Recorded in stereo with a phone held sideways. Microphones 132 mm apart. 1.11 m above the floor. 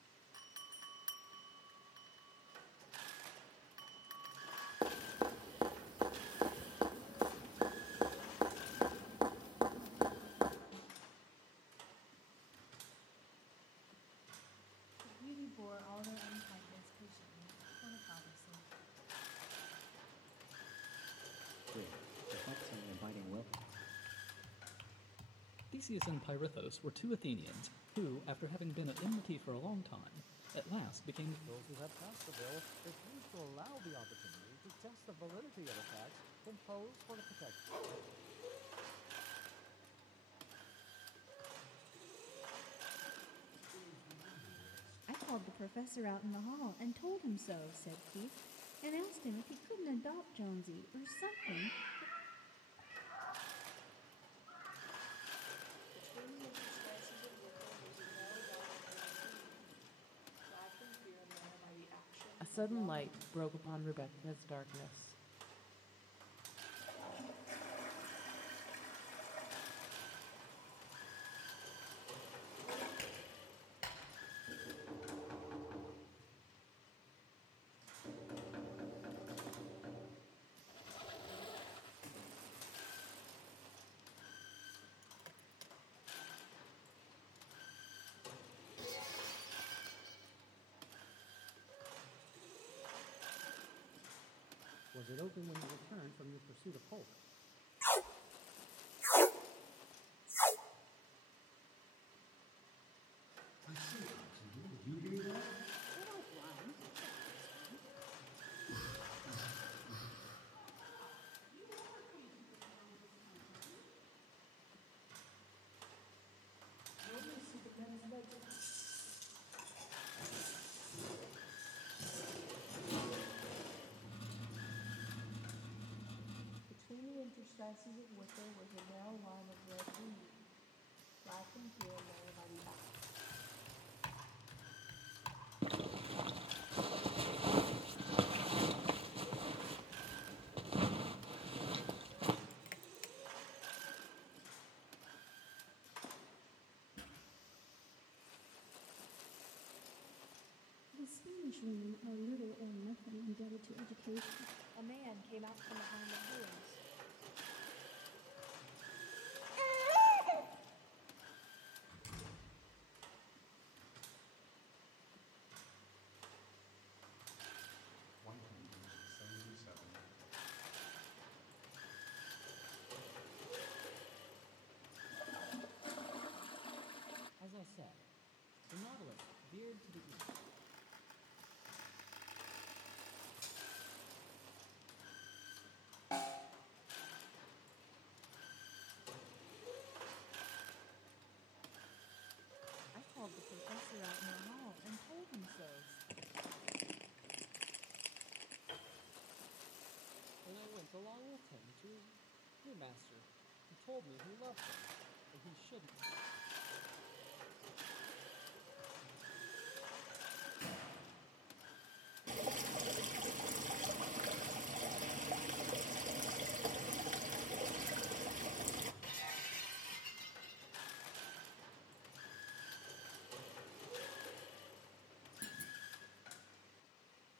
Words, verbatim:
really bore all their unkindness patiently for the Father's sake. Three. Reflects on the abiding will. Theseus and Pirithous were two Athenians who, after having been at enmity for a long time, at last became... Those who have passed the bill refused to allow the opportunity to test the validity of a tax imposed for the protection. I called the professor out in the hall and told him so, said Keith, and asked him if he couldn't adopt Jonesy or something. A sudden light broke upon Rebecca's darkness. Was it open when you returned from your pursuit of hope? I see, Oxygen. Did you hear that? I don't run. Between the interstices of wicker was a narrow line of red weed, laughing here and there by the eye. The Spanish women are little or nothing indebted to education. A man came out from behind the ruins. one hundred seventy-seven. As I said, the Nautilus veered to the east. I called the professor out in the hall and told him so. And I went along with him to your master, who told me he loved him, and he shouldn't.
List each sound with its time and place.
0.3 s a doorbell: 30° right (ahead or behind), 1.7 m
4.8 s dripping: 30° right (ahead or behind), 1.0 m
10.7 s a snare drum: 40° left (ahead or behind), 1.1 m
15.0 s a woman speaking: 25° left (ahead or behind), 2.0 m
21.7 s a man speaking: 55° right (ahead or behind), 1.1 m
23.5 s typing on a keyboard: 50° right (ahead or behind), 1.7 m
25.7 s a man speaking: 45° left (ahead or behind), 0.8 m
31.5 s a man speaking: 25° right (ahead or behind), 0.6 m
37.7 s a whoosh: 55° left (ahead or behind), 5 m
43.7 s a man speaking: 60° left (ahead or behind), 4 m
45.1 s a woman speaking: 75° left (ahead or behind), 0.8 m
51.0 s a cat meowing: 65° left (ahead or behind), 4.5 m
56.0 s a woman speaking: 85° left, 3 m
62.4 s a woman speaking: 10° left (ahead or behind), 1.0 m
66.8 s a toilet flushing: 65° left (ahead or behind), 3 m
73.0 s a clap: 85° left, 6 m
74.5 s knocking: 5° right (ahead or behind), 6.5 m
80.7 s a squeak: 35° left (ahead or behind), 1.1 m
82.0 s a splash: 70° left (ahead or behind), 3.5 m
85.0 s crushing: 30° right (ahead or behind), 2.5 m
88.8 s breaking glass: 30° left (ahead or behind), 3.5 m
94.9 s a man speaking: 45° right (ahead or behind), 0.9 m
97.8 s tape being pulled: 15° left (ahead or behind), 0.6 m
103.7 s a man speaking: 70° left (ahead or behind), 8 m
106.0 s a woman speaking: 5° left (ahead or behind), 2 m
108.7 s breathing: 75° left (ahead or behind), 7 m
110.5 s a woman speaking: 85° left, 9 m
117.0 s a woman speaking: 60° left (ahead or behind), 4 m
118.5 s chewing: 55° left (ahead or behind), 6.5 m
122.9 s a rattle: 40° left (ahead or behind), 1.8 m
126.7 s a woman speaking: 20° left (ahead or behind), 2 m
131.8 s typing on a keyboard: 45° left (ahead or behind), 3 m
135.6 s a zipper: 45° right (ahead or behind), 0.9 m
142.5 s crushing: 85° left, 0.6 m
147.0 s a pop: 80° left, 6 m
150.9 s a woman speaking: 80° right, 1.3 m
154.8 s a woman speaking: 55° right (ahead or behind), 1.3 m
159.6 s a baby crying: 45° right (ahead or behind), 0.9 m
161.9 s a door slam: 40° left (ahead or behind), 8 m
168.2 s a man speaking: 60° left (ahead or behind), 5.5 m
175.1 s a toilet flushing: 40° left (ahead or behind), 0.6 m
177.4 s a man speaking: 45° right (ahead or behind), 1.1 m
180.5 s a squeak: 65° left (ahead or behind), 4.5 m
183.4 s cutlery clinking: 85° left, 8.5 m
186.1 s a snare drum: 30° left (ahead or behind), 2 m
192.9 s a woman speaking: 15° right (ahead or behind), 0.9 m
196.1 s crushing: 15° left (ahead or behind), 0.6 m
198.7 s a piano: 60° left (ahead or behind), 3.5 m
200.4 s a man speaking: 45° right (ahead or behind), 0.9 m
206.0 s a bell: 25° left (ahead or behind), 2 m
210.6 s a gunshot: 85° left, 7 m
212.3 s dripping: 65° right (ahead or behind), 1.1 m
219.0 s breaking glass: 80° left, 3 m
225.4 s a clunk: 70° left (ahead or behind), 1.3 m